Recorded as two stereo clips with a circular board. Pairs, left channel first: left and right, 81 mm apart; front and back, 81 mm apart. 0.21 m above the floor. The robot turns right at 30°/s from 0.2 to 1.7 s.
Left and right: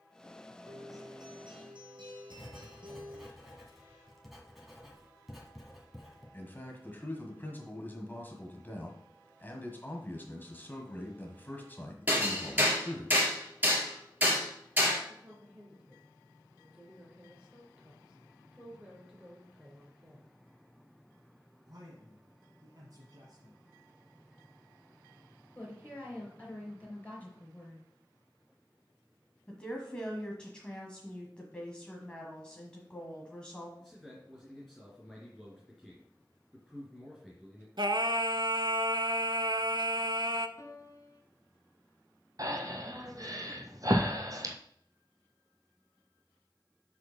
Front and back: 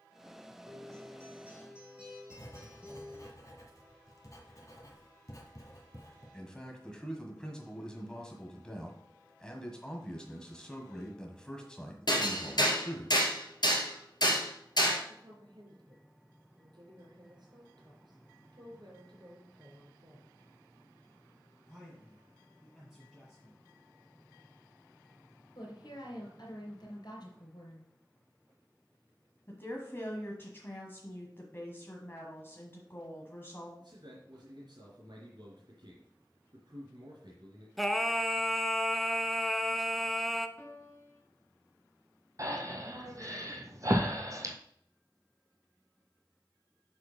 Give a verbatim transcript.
In fact, the truth of the principle is impossible to doubt, and its obviousness is so great that at first sight it seems always true. Quiet, answered Jasper. Good, here I am uttering demagogically word. But their failure to transmute the baser metals into gold results. This event was in itself a mighty blow to the king, who proved more fatal in it.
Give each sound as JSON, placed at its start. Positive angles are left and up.
{"t": 0.7, "sound": "a guitar", "azimuth_deg": -135, "distance_m": 2.0}
{"t": 2.3, "sound": "writing", "azimuth_deg": 0, "distance_m": 1.8}
{"t": 6.3, "sound": "a man speaking", "azimuth_deg": 65, "distance_m": 1.4}
{"t": 12.1, "sound": "hammering", "azimuth_deg": -20, "distance_m": 2.5}
{"t": 15.1, "sound": "a woman speaking", "azimuth_deg": -165, "distance_m": 3.5}
{"t": 21.7, "sound": "a man speaking", "azimuth_deg": -100, "distance_m": 1.7}
{"t": 25.6, "sound": "a woman speaking", "azimuth_deg": 20, "distance_m": 3.0}
{"t": 29.5, "sound": "a woman speaking", "azimuth_deg": 25, "distance_m": 1.3}
{"t": 33.8, "sound": "a man speaking", "azimuth_deg": -175, "distance_m": 3.5}
{"t": 37.8, "sound": "singing", "azimuth_deg": -90, "distance_m": 0.5}
{"t": 40.6, "sound": "a piano", "azimuth_deg": 55, "distance_m": 1.5}
{"t": 42.4, "sound": "breathing", "azimuth_deg": -135, "distance_m": 1.2}